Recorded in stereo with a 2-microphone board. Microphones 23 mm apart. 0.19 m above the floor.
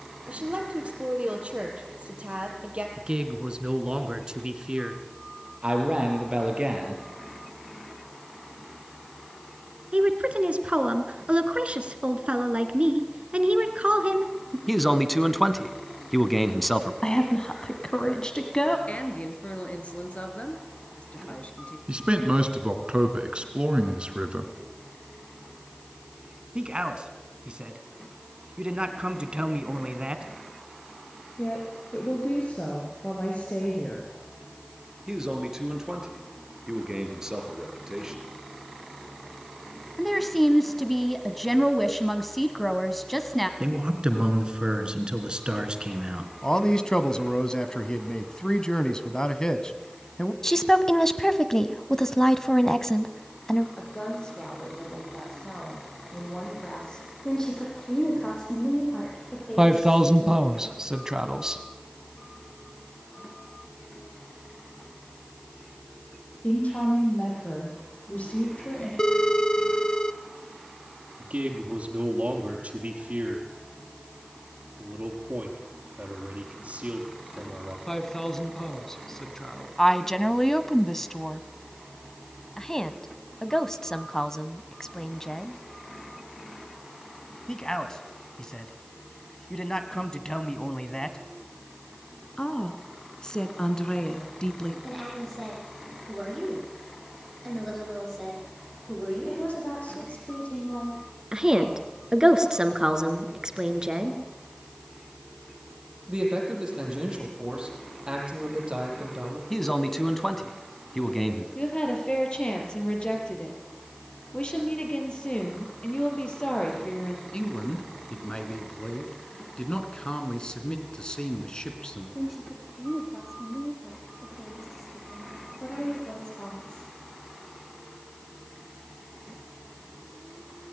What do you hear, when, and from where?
0.3 s a woman speaking: 65° right (ahead or behind), 4.5 m
3.0 s a man speaking: 40° right (ahead or behind), 1.8 m
5.6 s a man speaking: 55° right (ahead or behind), 4.5 m
9.9 s a woman speaking: 60° right (ahead or behind), 2 m
14.7 s a man speaking: 5° left (ahead or behind), 1.4 m
17.0 s a woman speaking: 30° left (ahead or behind), 1.5 m
18.9 s a woman speaking: 70° left (ahead or behind), 3 m
21.9 s a man speaking: 45° right (ahead or behind), 2.5 m
26.6 s a man speaking: 45° right (ahead or behind), 2.0 m
31.4 s a woman speaking: 60° left (ahead or behind), 3.5 m
35.1 s a man speaking: 25° right (ahead or behind), 4 m
40.0 s a woman speaking: centre (ahead or behind), 1.1 m
43.6 s a man speaking: 40° right (ahead or behind), 3 m
46.4 s a man speaking: 25° left (ahead or behind), 1.4 m
50.4 s a woman speaking: 20° left (ahead or behind), 1.0 m
53.8 s a woman speaking: 30° left (ahead or behind), 7 m
57.2 s a woman speaking: 20° left (ahead or behind), 6.5 m
59.6 s a man speaking: 25° right (ahead or behind), 1.1 m
66.4 s a woman speaking: 80° left, 10 m
69.0 s a phone ringing: 25° left (ahead or behind), 0.8 m
71.2 s a man speaking: 75° right (ahead or behind), 4 m
77.9 s a man speaking: 20° left (ahead or behind), 2.5 m
79.8 s a woman speaking: 10° left (ahead or behind), 1.1 m
82.6 s a woman speaking: 20° left (ahead or behind), 1.0 m
87.5 s a man speaking: 30° left (ahead or behind), 1.7 m
92.4 s a woman speaking: 35° left (ahead or behind), 1.8 m
94.8 s a woman speaking: 5° left (ahead or behind), 8.5 m
99.2 s a woman speaking: 75° left (ahead or behind), 9.5 m
101.3 s a woman speaking: 25° right (ahead or behind), 2.5 m
106.1 s a man speaking: 40° right (ahead or behind), 7 m
109.5 s a man speaking: 10° left (ahead or behind), 1.8 m
111.5 s a woman speaking: 50° left (ahead or behind), 5 m
117.3 s a man speaking: 40° left (ahead or behind), 2.5 m
122.2 s a woman speaking: centre (ahead or behind), 4.5 m
125.6 s a woman speaking: 65° left (ahead or behind), 7.5 m